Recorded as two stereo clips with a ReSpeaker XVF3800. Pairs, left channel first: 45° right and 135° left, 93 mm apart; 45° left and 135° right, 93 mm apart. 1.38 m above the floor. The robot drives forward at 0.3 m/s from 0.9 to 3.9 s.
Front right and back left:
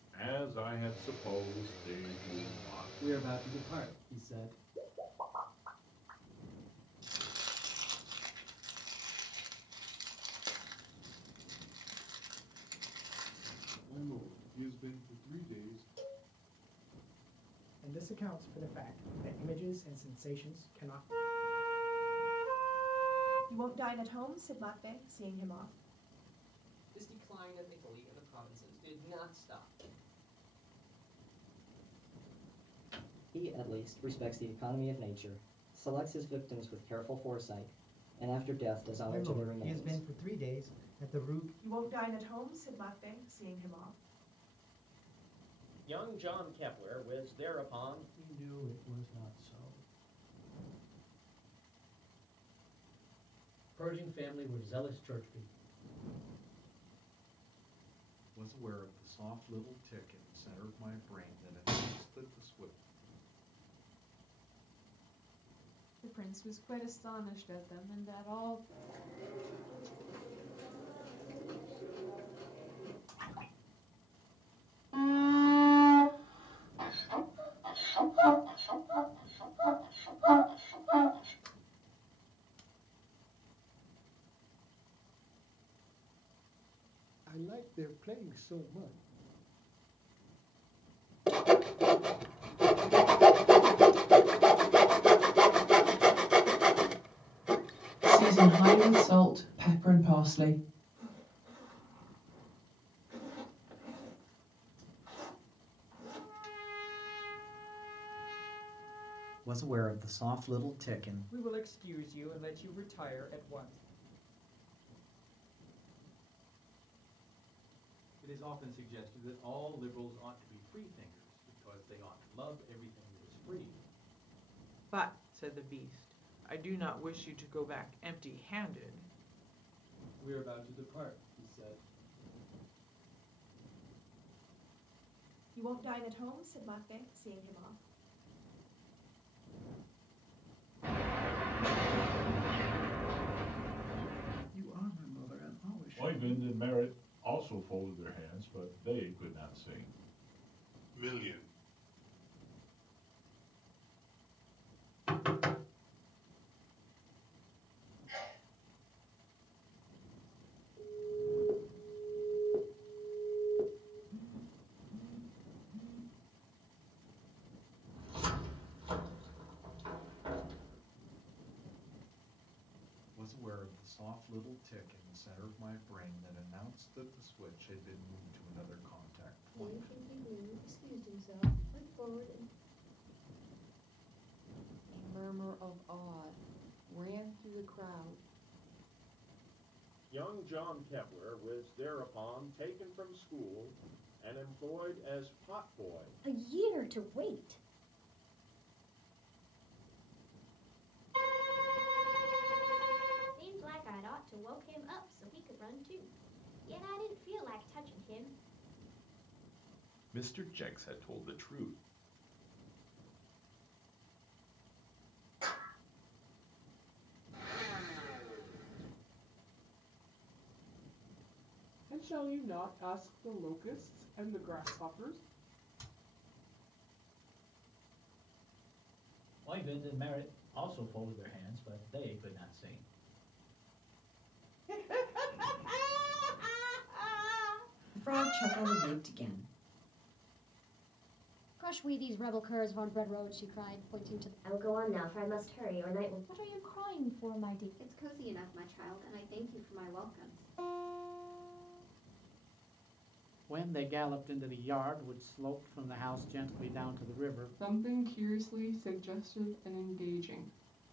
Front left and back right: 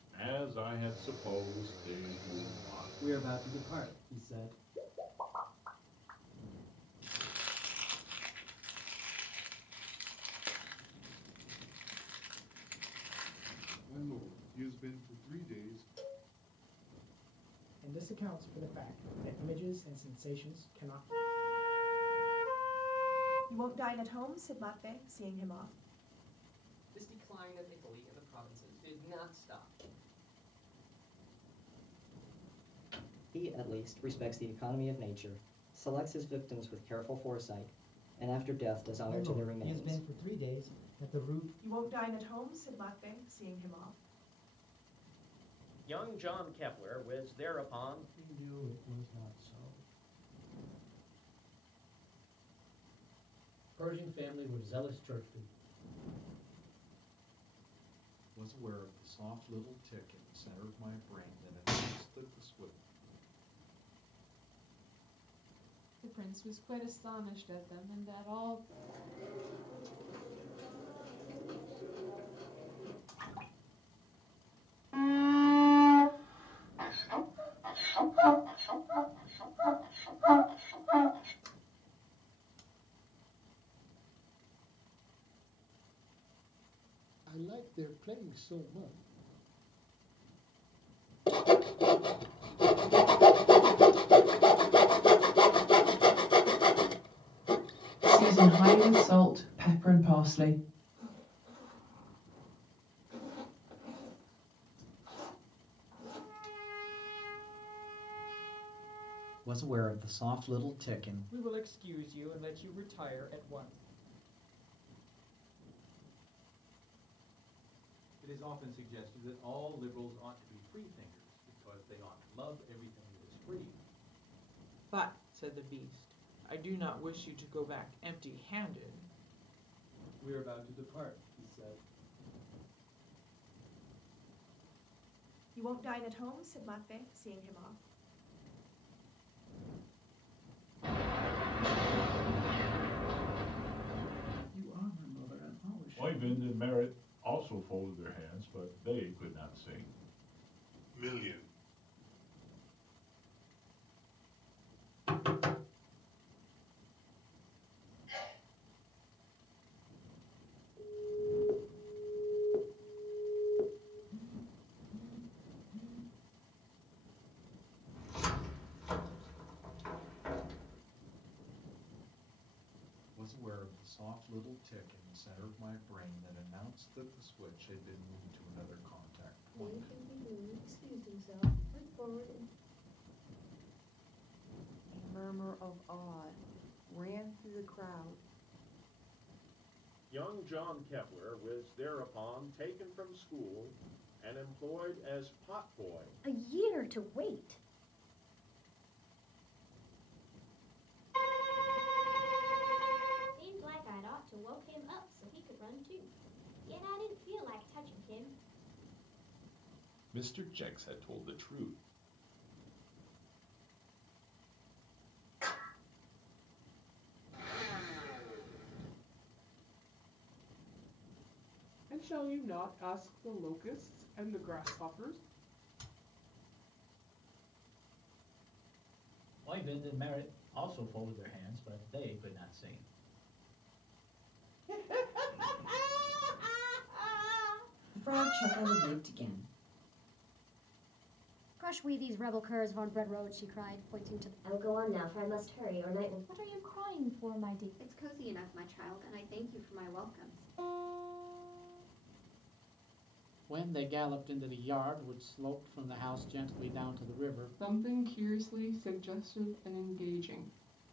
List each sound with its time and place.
0.1 s a man speaking: 105° right, 1.4 m; by 2.9 s 125° right, 1.6 m
3.0 s a man speaking: 175° right, 2.5 m
4.8 s a pop: 140° left, 2 m
7.0 s chopping: 155° left, 0.5 m
13.9 s a man speaking: 135° left, 2.0 m
16.0 s a cowbell: 130° left, 1.6 m
17.8 s a man speaking: 110° right, 1.4 m
21.1 s a flute: straight behind, 1.9 m
23.5 s a woman speaking: 170° left, 1.1 m
26.9 s a man speaking: 165° left, 2.5 m
29.8 s a drawer: 175° right, 1.8 m
33.3 s a man speaking: 140° left, 3 m
39.1 s a man speaking: 30° left, 0.6 m
41.6 s a woman speaking: 170° right, 3 m
45.9 s a man speaking: 125° left, 0.9 m
48.2 s a man speaking: 135° right, 1.9 m
53.8 s a man speaking: 115° right, 1.9 m
58.4 s a man speaking: 155° right, 1.1 m
61.7 s a gunshot: 135° left, 0.7 m
66.0 s a woman speaking: 100° right, 0.8 m
68.7 s chewing: 175° right, 3 m
73.1 s a splash: 175° left, 2.5 m
74.9 s a shout: 155° left, 1.4 m
81.4 s a sliding door: 120° right, 1.0 m
87.3 s a man speaking: 160° right, 0.6 m
91.3 s sawing: 55° left, 0.6 m
98.0 s a woman speaking: 155° left, 3 m
101.0 s a zipper: 160° right, 2.5 m
106.0 s a trumpet: 175° right, 2.5 m
109.5 s a man speaking: 170° right, 0.7 m
111.3 s a woman speaking: 95° right, 0.7 m
118.2 s a man speaking: straight behind, 1.7 m
124.9 s a woman speaking: 150° right, 0.7 m
130.2 s a man speaking: 165° left, 1.2 m
135.6 s a woman speaking: 140° left, 0.9 m
140.8 s an explosion: 160° right, 1.4 m
144.5 s a man speaking: 130° right, 1.5 m
146.0 s a man speaking: 155° left, 2.5 m
150.9 s a man speaking: 170° left, 1.8 m
155.1 s knocking: 145° right, 2 m
158.1 s a sneeze: 165° right, 2.5 m
160.8 s an alarm: 125° left, 1.1 m
164.1 s a phone buzzing: 95° left, 0.9 m
168.0 s a cupboard door: 140° left, 1.0 m
173.2 s a man speaking: 165° right, 1.5 m
179.6 s a woman speaking: 170° left, 3 m
181.4 s a thud: 115° right, 2 m
184.9 s a woman speaking: 105° left, 0.6 m
190.1 s a man speaking: 145° left, 3 m
196.2 s a woman speaking: 120° left, 0.7 m
201.1 s a violin: 130° left, 1.4 m
203.4 s a woman speaking: 140° right, 1.5 m
210.1 s a man speaking: 110° right, 0.7 m
215.4 s a clap: 155° left, 3 m
217.3 s a blender: straight behind, 2 m
221.9 s a woman speaking: 140° left, 2.5 m
224.6 s a sliding door: 175° right, 4 m
229.4 s a man speaking: straight behind, 3.5 m
234.7 s laughter: 150° right, 1.6 m
237.9 s a woman speaking: 130° right, 1.5 m
241.6 s a woman speaking: 75° right, 0.5 m
244.4 s a woman speaking: 115° right, 2 m
246.3 s a woman speaking: 85° right, 0.6 m
247.8 s a woman speaking: straight behind, 2.5 m
250.6 s a guitar: 120° right, 1.0 m
253.5 s a man speaking: 160° right, 0.6 m
257.6 s a woman speaking: 175° right, 1.3 m